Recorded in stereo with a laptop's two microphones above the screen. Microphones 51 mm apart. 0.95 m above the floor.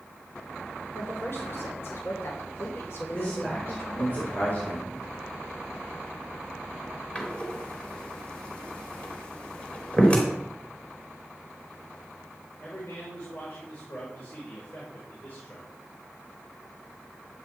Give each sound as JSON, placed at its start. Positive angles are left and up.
{"t": 0.9, "sound": "a man speaking", "side_deg": 55, "distance_m": 3.0}
{"t": 3.1, "sound": "a man speaking", "side_deg": 40, "distance_m": 4.0}
{"t": 7.2, "sound": "a door slam", "side_deg": 25, "distance_m": 2.5}
{"t": 12.6, "sound": "a man speaking", "side_deg": 50, "distance_m": 4.0}